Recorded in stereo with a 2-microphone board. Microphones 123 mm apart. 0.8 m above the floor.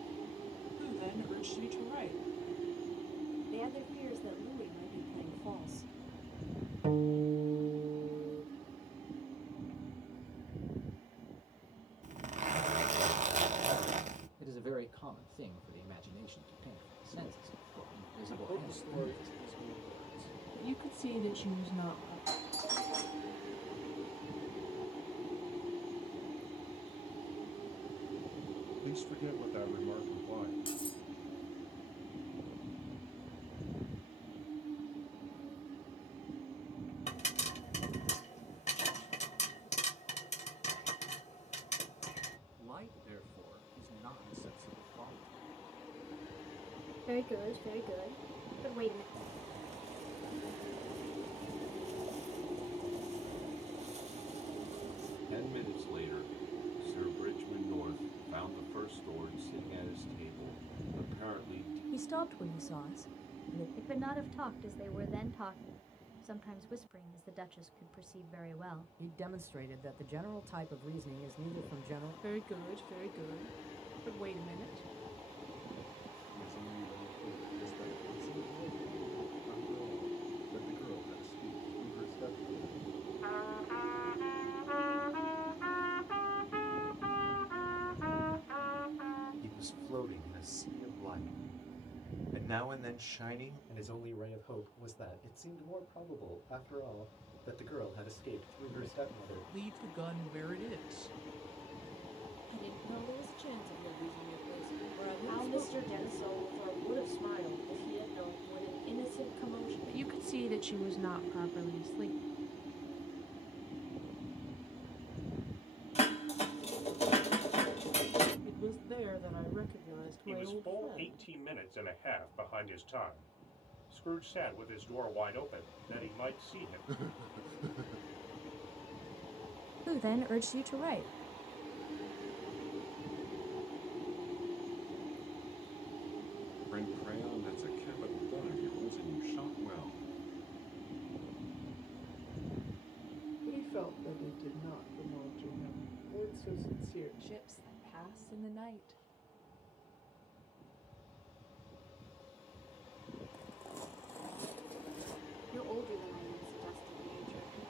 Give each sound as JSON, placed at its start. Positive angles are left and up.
{"t": 0.8, "sound": "a woman speaking", "side_deg": -70, "distance_m": 2.0}
{"t": 3.5, "sound": "a woman speaking", "side_deg": -60, "distance_m": 1.4}
{"t": 6.8, "sound": "a guitar", "side_deg": -50, "distance_m": 1.3}
{"t": 12.0, "sound": "a zipper", "side_deg": -75, "distance_m": 0.5}
{"t": 14.4, "sound": "a man speaking", "side_deg": -35, "distance_m": 1.1}
{"t": 18.3, "sound": "a man speaking", "side_deg": 45, "distance_m": 1.6}
{"t": 20.6, "sound": "a woman speaking", "side_deg": 55, "distance_m": 0.9}
{"t": 22.3, "sound": "a doorbell", "side_deg": -20, "distance_m": 1.0}
{"t": 28.8, "sound": "a man speaking", "side_deg": -55, "distance_m": 0.9}
{"t": 30.7, "sound": "cutlery clinking", "side_deg": 45, "distance_m": 0.6}
{"t": 37.1, "sound": "a pop", "side_deg": 65, "distance_m": 1.3}
{"t": 42.6, "sound": "a man speaking", "side_deg": -20, "distance_m": 1.6}
{"t": 47.1, "sound": "a woman speaking", "side_deg": -15, "distance_m": 0.9}
{"t": 49.1, "sound": "boiling", "side_deg": -65, "distance_m": 1.1}
{"t": 55.3, "sound": "a man speaking", "side_deg": -55, "distance_m": 1.7}
{"t": 61.9, "sound": "a woman speaking", "side_deg": 25, "distance_m": 0.6}
{"t": 63.8, "sound": "a woman speaking", "side_deg": -5, "distance_m": 0.5}
{"t": 69.0, "sound": "a man speaking", "side_deg": -20, "distance_m": 0.6}
{"t": 72.2, "sound": "a woman speaking", "side_deg": 5, "distance_m": 0.6}
{"t": 76.3, "sound": "a man speaking", "side_deg": 20, "distance_m": 1.3}
{"t": 83.2, "sound": "a trumpet", "side_deg": 15, "distance_m": 2.5}
{"t": 89.4, "sound": "a man speaking", "side_deg": -30, "distance_m": 1.8}
{"t": 93.7, "sound": "a man speaking", "side_deg": 50, "distance_m": 2.0}
{"t": 99.5, "sound": "a woman speaking", "side_deg": -5, "distance_m": 0.7}
{"t": 102.5, "sound": "a woman speaking", "side_deg": 55, "distance_m": 0.7}
{"t": 105.3, "sound": "a woman speaking", "side_deg": 60, "distance_m": 2.0}
{"t": 109.9, "sound": "a woman speaking", "side_deg": -5, "distance_m": 0.8}
{"t": 116.0, "sound": "dishes clattering", "side_deg": 60, "distance_m": 1.0}
{"t": 118.5, "sound": "a woman speaking", "side_deg": -40, "distance_m": 1.2}
{"t": 120.3, "sound": "a man speaking", "side_deg": 50, "distance_m": 1.8}
{"t": 126.9, "sound": "laughter", "side_deg": -35, "distance_m": 0.6}
{"t": 129.9, "sound": "a woman speaking", "side_deg": -20, "distance_m": 0.6}
{"t": 136.7, "sound": "a man speaking", "side_deg": 15, "distance_m": 1.4}
{"t": 143.5, "sound": "a woman speaking", "side_deg": 45, "distance_m": 1.6}
{"t": 147.2, "sound": "a woman speaking", "side_deg": -5, "distance_m": 1.0}
{"t": 153.3, "sound": "footsteps", "side_deg": 15, "distance_m": 1.1}
{"t": 155.5, "sound": "a woman speaking", "side_deg": 20, "distance_m": 2.0}